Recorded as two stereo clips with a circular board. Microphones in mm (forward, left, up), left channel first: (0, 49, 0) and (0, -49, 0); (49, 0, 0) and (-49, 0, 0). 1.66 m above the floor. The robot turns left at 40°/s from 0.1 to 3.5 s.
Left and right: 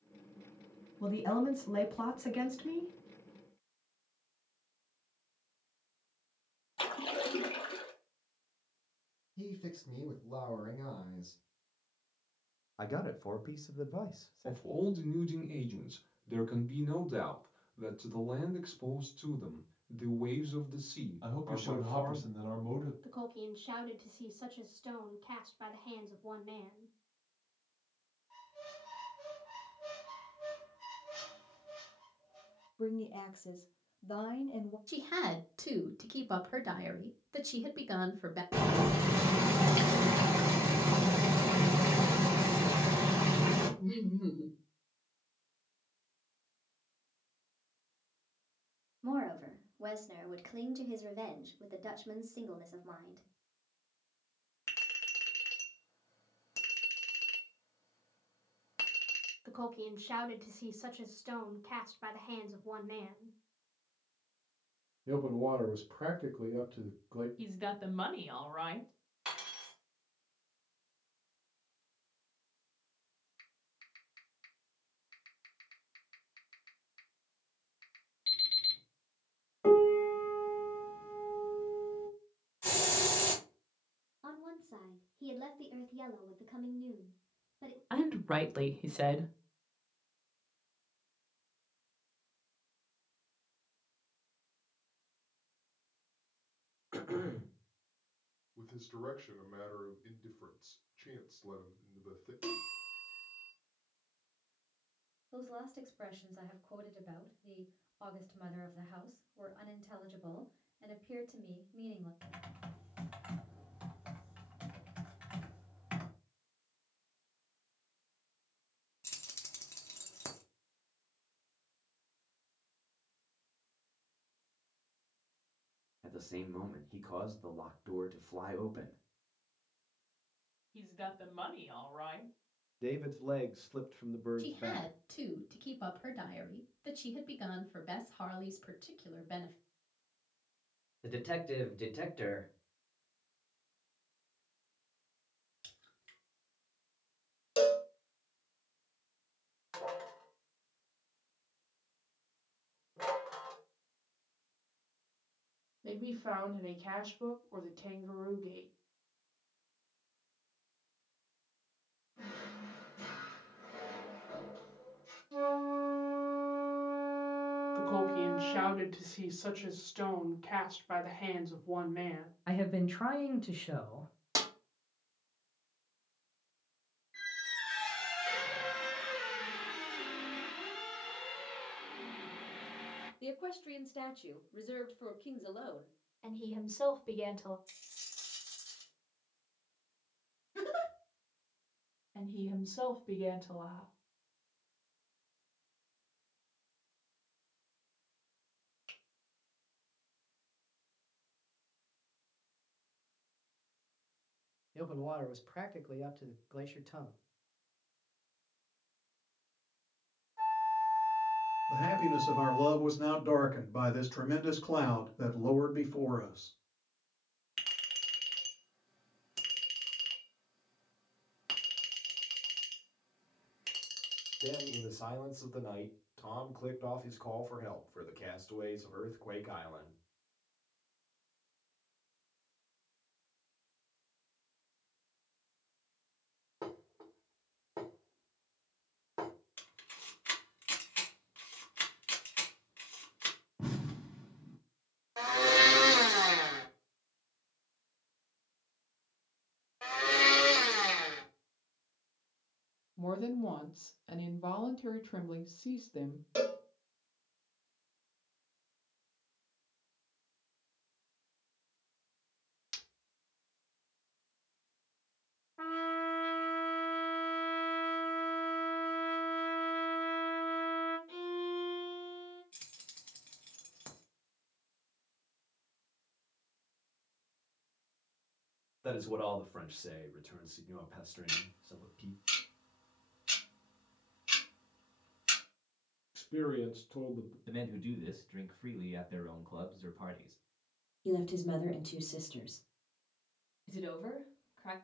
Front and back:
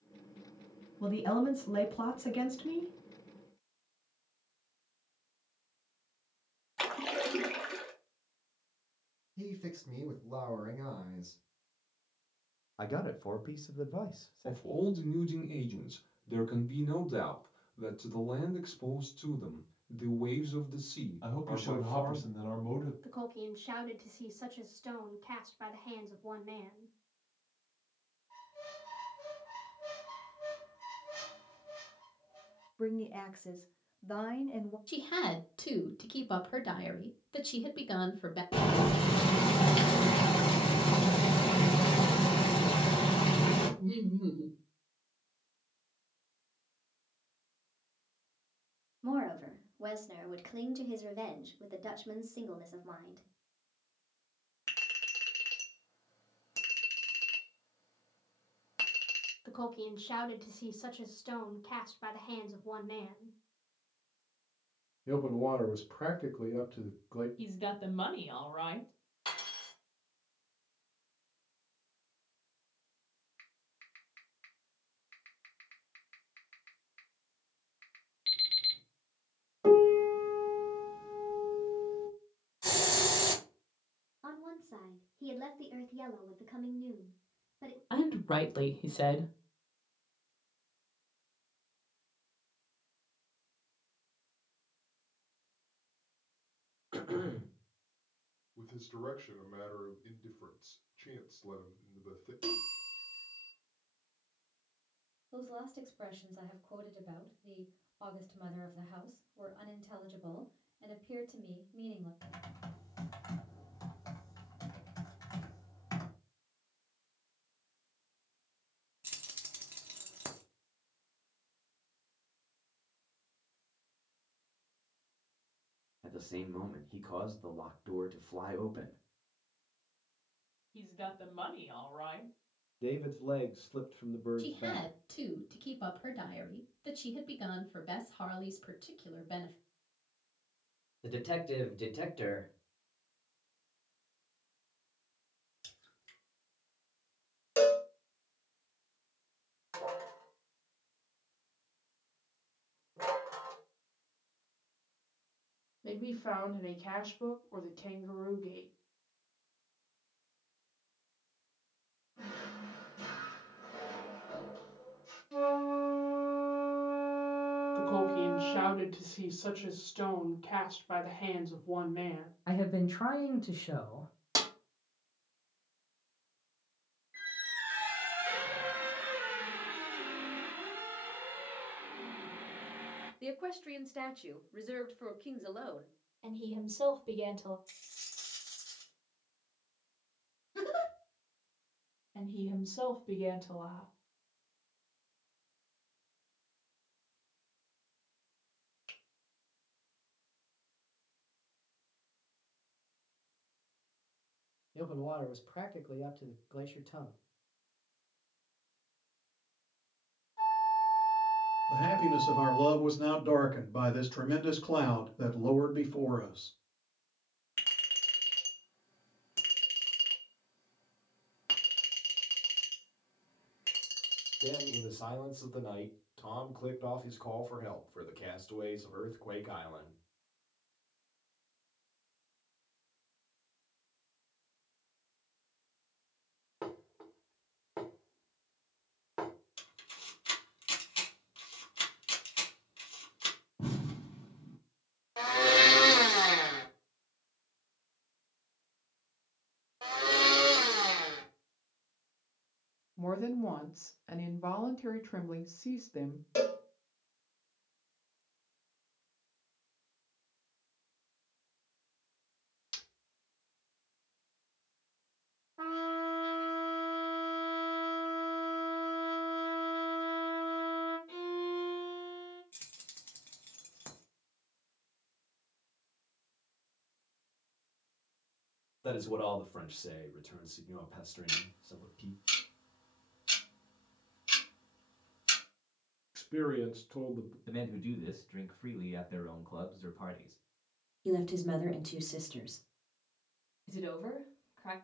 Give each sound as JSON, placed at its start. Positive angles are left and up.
{"t": 1.0, "sound": "a woman speaking", "azimuth_deg": 50, "distance_m": 1.6}
{"t": 6.8, "sound": "a splash", "azimuth_deg": 90, "distance_m": 0.7}
{"t": 9.4, "sound": "a man speaking", "azimuth_deg": 115, "distance_m": 1.1}
{"t": 12.8, "sound": "a man speaking", "azimuth_deg": 40, "distance_m": 0.5}
{"t": 14.4, "sound": "a man speaking", "azimuth_deg": -15, "distance_m": 1.3}
{"t": 21.2, "sound": "a man speaking", "azimuth_deg": -50, "distance_m": 1.6}
{"t": 23.0, "sound": "a woman speaking", "azimuth_deg": -125, "distance_m": 1.0}
{"t": 28.3, "sound": "a squeak", "azimuth_deg": 10, "distance_m": 1.2}
{"t": 32.8, "sound": "a woman speaking", "azimuth_deg": 75, "distance_m": 0.5}
{"t": 34.9, "sound": "a woman speaking", "azimuth_deg": -35, "distance_m": 0.6}
{"t": 38.5, "sound": "boiling", "azimuth_deg": -25, "distance_m": 1.1}
{"t": 43.8, "sound": "laughter", "azimuth_deg": 175, "distance_m": 0.5}
{"t": 49.0, "sound": "a woman speaking", "azimuth_deg": -135, "distance_m": 0.8}
{"t": 54.7, "sound": "a clink", "azimuth_deg": 45, "distance_m": 0.8}
{"t": 59.5, "sound": "a woman speaking", "azimuth_deg": -35, "distance_m": 0.7}
{"t": 65.1, "sound": "a man speaking", "azimuth_deg": -60, "distance_m": 0.7}
{"t": 67.4, "sound": "a woman speaking", "azimuth_deg": -10, "distance_m": 0.8}
{"t": 69.2, "sound": "cutlery clinking", "azimuth_deg": -10, "distance_m": 1.2}
{"t": 73.4, "sound": "typing on a keyboard", "azimuth_deg": 65, "distance_m": 0.9}
{"t": 78.3, "sound": "an alarm clock", "azimuth_deg": 95, "distance_m": 0.9}
{"t": 79.6, "sound": "a piano", "azimuth_deg": 150, "distance_m": 0.8}
{"t": 82.6, "sound": "a hiss", "azimuth_deg": 25, "distance_m": 1.8}
{"t": 84.2, "sound": "a woman speaking", "azimuth_deg": -125, "distance_m": 0.8}
{"t": 87.9, "sound": "a woman speaking", "azimuth_deg": -10, "distance_m": 0.6}
{"t": 96.9, "sound": "throat clearing", "azimuth_deg": -150, "distance_m": 0.7}
{"t": 98.6, "sound": "a man speaking", "azimuth_deg": 5, "distance_m": 1.1}
{"t": 102.4, "sound": "a bell", "azimuth_deg": -160, "distance_m": 0.7}
{"t": 105.3, "sound": "a woman speaking", "azimuth_deg": -150, "distance_m": 1.0}
{"t": 112.2, "sound": "typing on a keyboard", "azimuth_deg": -20, "distance_m": 0.6}
{"t": 119.0, "sound": "keys jangling", "azimuth_deg": 130, "distance_m": 0.6}
{"t": 126.0, "sound": "a man speaking", "azimuth_deg": -140, "distance_m": 0.7}
{"t": 130.7, "sound": "a woman speaking", "azimuth_deg": 5, "distance_m": 1.5}
{"t": 132.8, "sound": "a man speaking", "azimuth_deg": 0, "distance_m": 0.7}
{"t": 134.4, "sound": "a woman speaking", "azimuth_deg": 15, "distance_m": 1.6}
{"t": 141.0, "sound": "a man speaking", "azimuth_deg": 15, "distance_m": 1.2}
{"t": 145.6, "sound": "a crack", "azimuth_deg": -30, "distance_m": 1.7}
{"t": 147.6, "sound": "a cowbell", "azimuth_deg": 70, "distance_m": 0.6}
{"t": 149.7, "sound": "dishes clattering", "azimuth_deg": -170, "distance_m": 0.8}
{"t": 155.8, "sound": "a man speaking", "azimuth_deg": -45, "distance_m": 1.0}
{"t": 162.2, "sound": "a drawer", "azimuth_deg": 35, "distance_m": 1.5}
{"t": 165.3, "sound": "a flute", "azimuth_deg": -100, "distance_m": 0.7}
{"t": 167.8, "sound": "a woman speaking", "azimuth_deg": 0, "distance_m": 1.4}
{"t": 172.5, "sound": "a man speaking", "azimuth_deg": 10, "distance_m": 0.5}
{"t": 174.3, "sound": "a snare drum", "azimuth_deg": -140, "distance_m": 0.6}
{"t": 177.1, "sound": "a squeak", "azimuth_deg": 170, "distance_m": 0.5}
{"t": 183.2, "sound": "a woman speaking", "azimuth_deg": 100, "distance_m": 0.7}
{"t": 186.2, "sound": "a woman speaking", "azimuth_deg": 170, "distance_m": 0.6}
{"t": 187.7, "sound": "a dropped coin", "azimuth_deg": -40, "distance_m": 1.8}
{"t": 190.6, "sound": "a giggle", "azimuth_deg": 30, "distance_m": 1.6}
{"t": 192.2, "sound": "a woman speaking", "azimuth_deg": 20, "distance_m": 0.7}
{"t": 198.9, "sound": "a finger snap", "azimuth_deg": -50, "distance_m": 1.5}
{"t": 204.8, "sound": "a man speaking", "azimuth_deg": 5, "distance_m": 0.7}
{"t": 210.4, "sound": "a flute", "azimuth_deg": -35, "distance_m": 0.8}
{"t": 211.7, "sound": "a man speaking", "azimuth_deg": 35, "distance_m": 1.2}
{"t": 217.6, "sound": "a clink", "azimuth_deg": 0, "distance_m": 0.8}
{"t": 224.4, "sound": "a man speaking", "azimuth_deg": 25, "distance_m": 1.2}
{"t": 236.6, "sound": "dishes clattering", "azimuth_deg": -105, "distance_m": 1.1}
{"t": 239.6, "sound": "a camera shutter", "azimuth_deg": 20, "distance_m": 0.8}
{"t": 243.6, "sound": "an explosion", "azimuth_deg": -5, "distance_m": 1.0}
{"t": 245.2, "sound": "a blender", "azimuth_deg": -40, "distance_m": 0.9}
{"t": 249.8, "sound": "a blender", "azimuth_deg": 165, "distance_m": 0.8}
{"t": 253.0, "sound": "a woman speaking", "azimuth_deg": 65, "distance_m": 0.6}
{"t": 256.4, "sound": "a cowbell", "azimuth_deg": -45, "distance_m": 1.4}
{"t": 262.7, "sound": "breaking glass", "azimuth_deg": 5, "distance_m": 1.6}
{"t": 265.6, "sound": "a trumpet", "azimuth_deg": 155, "distance_m": 0.6}
{"t": 271.1, "sound": "a violin", "azimuth_deg": -50, "distance_m": 1.9}
{"t": 272.5, "sound": "keys jangling", "azimuth_deg": 35, "distance_m": 0.8}
{"t": 278.8, "sound": "a man speaking", "azimuth_deg": -15, "distance_m": 1.3}
{"t": 281.3, "sound": "ticking", "azimuth_deg": -10, "distance_m": 1.7}
{"t": 286.1, "sound": "a man speaking", "azimuth_deg": 90, "distance_m": 0.5}
{"t": 287.5, "sound": "a man speaking", "azimuth_deg": -50, "distance_m": 1.6}
{"t": 291.1, "sound": "a woman speaking", "azimuth_deg": 95, "distance_m": 0.8}
{"t": 293.7, "sound": "a woman speaking", "azimuth_deg": 55, "distance_m": 1.1}